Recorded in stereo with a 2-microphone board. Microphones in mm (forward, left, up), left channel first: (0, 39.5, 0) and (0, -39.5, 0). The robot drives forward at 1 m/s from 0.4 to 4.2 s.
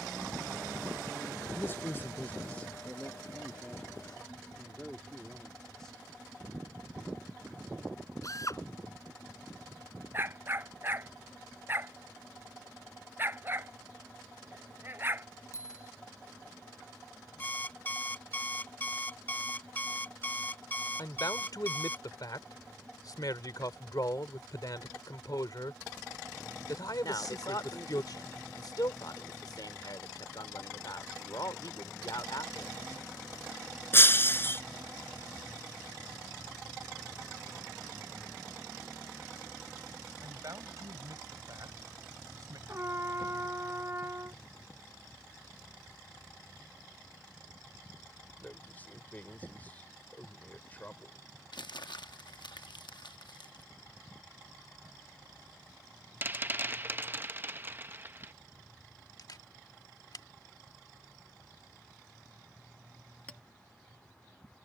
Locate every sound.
1.5 s a man speaking: 30° left (ahead or behind); by 6.0 s 10° left (ahead or behind)
8.2 s a drill: 45° left (ahead or behind)
10.1 s a dog barking: 30° right (ahead or behind)
15.5 s a bicycle bell: 40° left (ahead or behind)
17.4 s an alarm clock: 25° left (ahead or behind)
21.0 s a man speaking: 60° left (ahead or behind)
27.0 s a man speaking: 60° left (ahead or behind)
33.9 s breaking glass: 30° left (ahead or behind)
40.2 s a man speaking: 50° right (ahead or behind)
42.7 s a trumpet: 35° right (ahead or behind)
48.4 s a man speaking: 20° left (ahead or behind)
51.5 s crumpling: 75° left (ahead or behind)
56.2 s a rattle: 25° right (ahead or behind)
59.2 s a camera shutter: 60° left (ahead or behind)
63.3 s a clink: 20° left (ahead or behind)